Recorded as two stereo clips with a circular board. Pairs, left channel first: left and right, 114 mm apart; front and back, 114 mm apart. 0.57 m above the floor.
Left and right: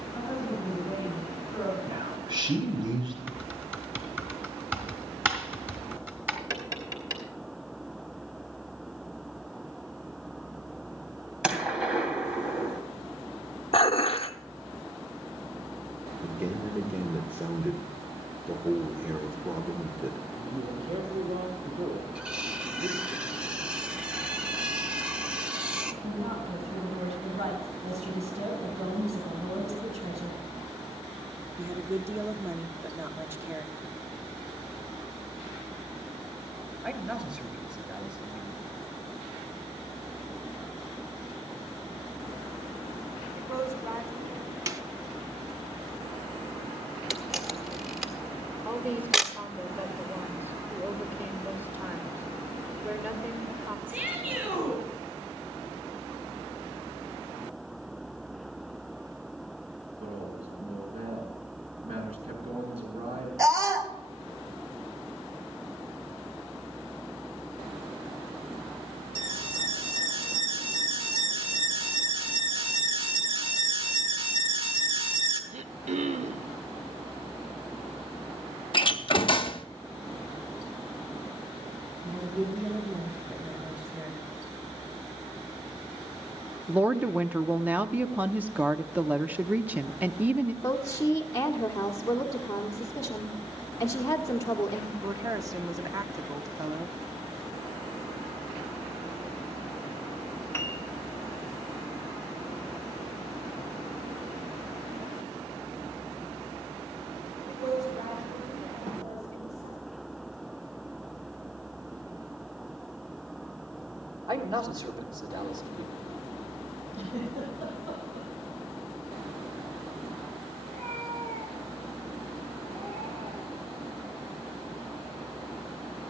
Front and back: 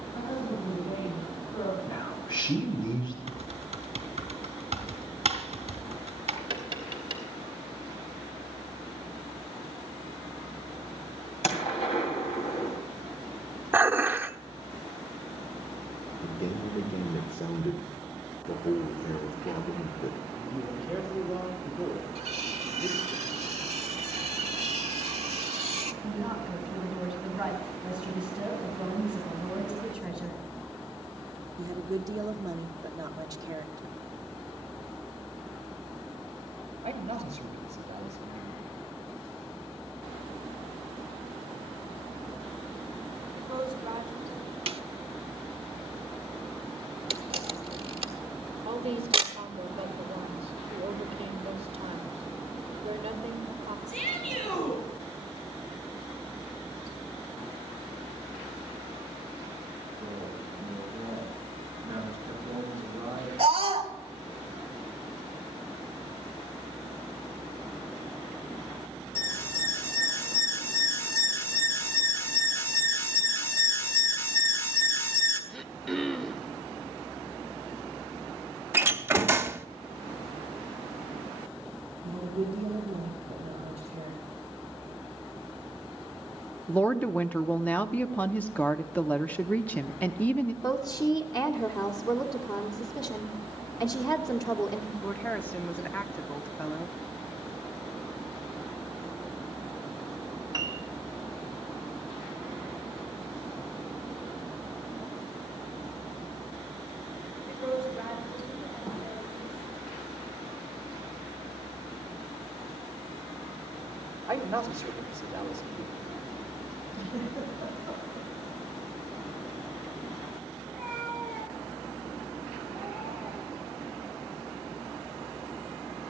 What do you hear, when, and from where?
0.1 s a woman speaking: 30° left, 5 m
1.9 s a man speaking: 45° right, 4.5 m
3.3 s typing on a keyboard: 160° right, 2.5 m
6.5 s tapping: 145° right, 2.5 m
11.4 s a gunshot: 10° right, 2.5 m
13.7 s dishes clattering: 110° left, 0.8 m
16.2 s a man speaking: 25° right, 1.3 m
20.3 s a man speaking: 85° right, 2.5 m
22.1 s cutlery clinking: 170° right, 1.0 m
26.0 s a woman speaking: 100° right, 4 m
31.6 s a woman speaking: 145° right, 0.8 m
36.8 s a man speaking: 170° right, 3 m
43.4 s a woman speaking: 150° right, 1.9 m
44.7 s a snare drum: 150° right, 0.6 m
47.1 s a camera shutter: straight behind, 1.4 m
48.6 s a woman speaking: 165° right, 1.9 m
53.9 s a shout: 15° right, 9 m
60.0 s a man speaking: 115° right, 6.5 m
63.4 s a scream: 150° right, 3 m
69.2 s an alarm: 65° right, 1.4 m
75.5 s throat clearing: 85° right, 0.5 m
78.7 s a door slam: 115° left, 0.6 m
82.0 s a woman speaking: 165° right, 3.5 m
86.7 s a woman speaking: 50° right, 0.6 m
90.6 s a woman speaking: 40° left, 1.7 m
95.0 s a woman speaking: 60° right, 0.8 m
100.5 s a piano: 150° left, 1.4 m
107.5 s a woman speaking: 100° right, 9 m
108.9 s a thud: 85° right, 5.5 m
114.3 s a man speaking: 125° right, 1.8 m
116.9 s a giggle: 115° right, 7.5 m
120.6 s a cat meowing: 105° right, 8 m